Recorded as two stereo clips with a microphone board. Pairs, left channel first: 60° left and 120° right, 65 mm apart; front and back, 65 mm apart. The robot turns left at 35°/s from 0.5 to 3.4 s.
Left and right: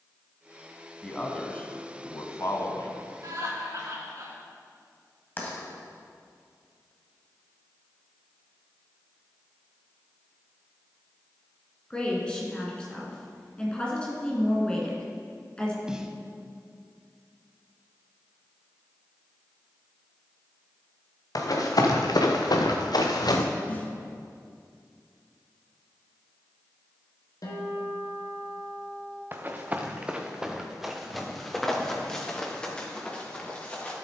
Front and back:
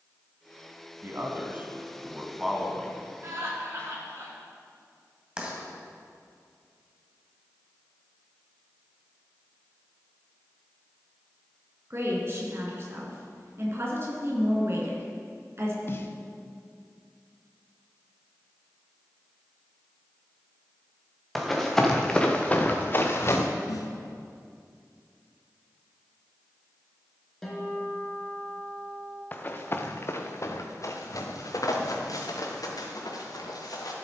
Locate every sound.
1.0 s a man speaking: 140° left, 1.7 m; by 3.0 s 70° left, 1.7 m
3.2 s laughter: 135° right, 3.5 m; by 4.3 s 140° right, 3.5 m
5.4 s writing: 110° left, 2 m
11.9 s a woman speaking: 135° left, 2.5 m
15.9 s a snare drum: 40° right, 0.7 m
21.4 s running footsteps: 90° left, 2 m; by 23.4 s 40° left, 1.4 m
23.7 s a snare drum: straight ahead, 1.2 m
27.4 s a guitar: 85° left, 3 m
29.3 s running footsteps: 65° right, 1.2 m; by 33.9 s 10° right, 3 m